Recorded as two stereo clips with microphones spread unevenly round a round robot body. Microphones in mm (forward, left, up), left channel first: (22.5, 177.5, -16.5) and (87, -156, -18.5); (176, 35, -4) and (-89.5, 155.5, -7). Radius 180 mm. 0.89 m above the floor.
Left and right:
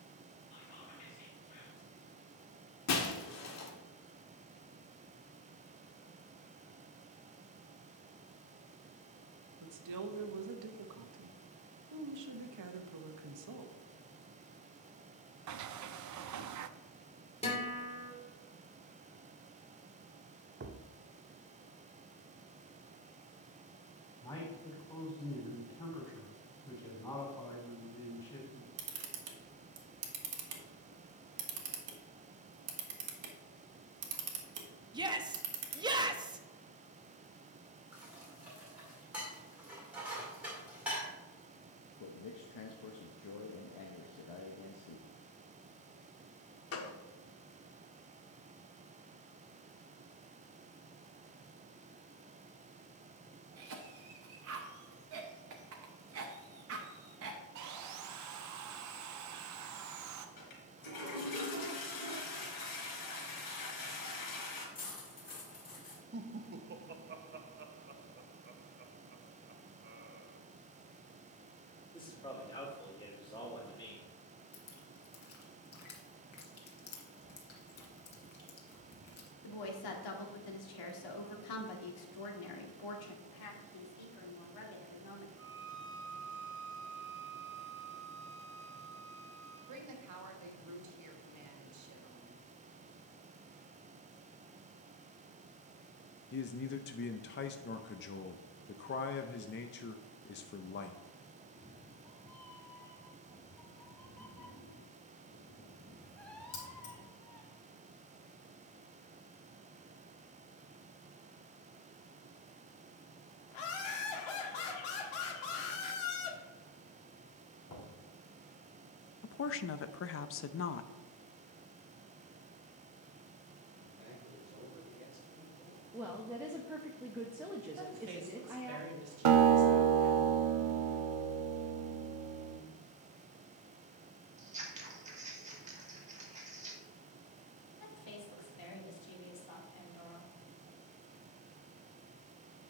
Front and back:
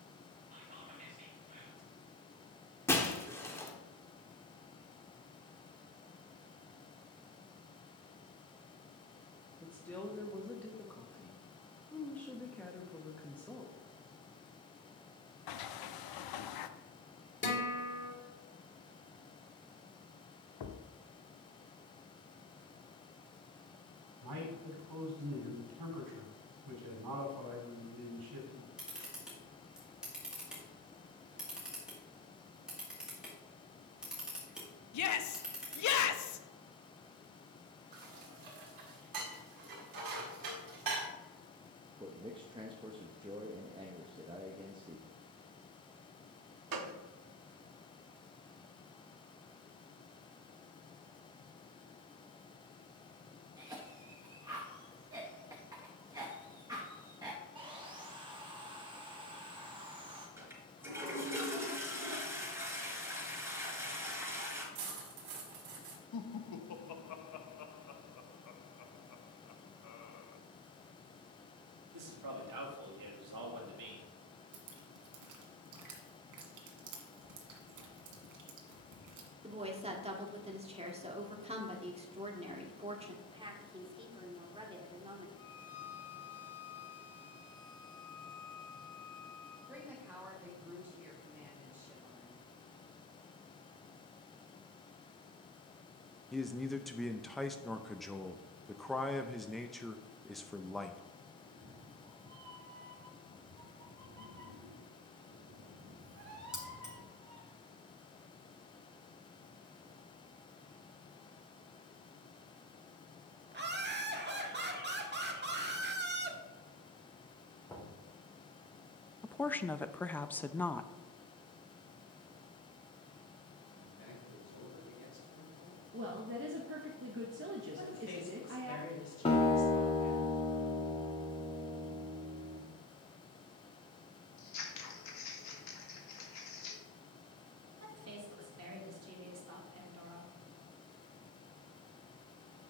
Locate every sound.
0.5 s whispering: 90° left, 4 m
2.9 s breaking glass: 55° left, 1.7 m
9.6 s a woman speaking: 110° right, 0.9 m
15.5 s a sliding door: 35° right, 0.6 m
17.4 s a guitar: 30° left, 2.5 m
20.6 s a thud: 25° right, 0.7 m
24.2 s a man speaking: straight behind, 2.5 m
28.8 s a camera shutter: 115° right, 1.3 m
34.9 s a shout: straight ahead, 0.9 m
37.9 s dishes clattering: 165° right, 1.7 m
42.0 s a man speaking: 85° left, 0.9 m
46.7 s a gunshot: 155° left, 0.8 m
53.6 s a cough: 125° right, 0.6 m
57.5 s sawing: 125° right, 0.5 m
60.4 s a toilet flushing: 75° left, 4 m
64.8 s cutlery clinking: 170° left, 1.8 m
66.1 s laughter: 20° right, 0.8 m
71.9 s a man speaking: straight behind, 1.9 m
74.5 s dripping: 155° left, 1.7 m
79.4 s a woman speaking: 85° left, 1.9 m
83.2 s a woman speaking: 80° left, 1.9 m
85.4 s a violin: 30° right, 3 m
89.7 s a woman speaking: 120° right, 1.4 m
96.3 s a man speaking: 65° left, 0.5 m
101.4 s a cat meowing: 175° right, 1.2 m
106.5 s keys jangling: 65° left, 3 m
113.5 s laughter: 100° left, 1.7 m
117.7 s knocking: 60° left, 3 m
119.2 s a woman speaking: 60° left, 0.5 m
123.7 s a man speaking: 10° right, 3.5 m
125.9 s a woman speaking: 160° right, 0.6 m
127.8 s a woman speaking: 70° right, 2.5 m
129.2 s a guitar: 100° right, 0.6 m
134.4 s scissors: 10° right, 1.8 m
137.8 s a woman speaking: 125° left, 2 m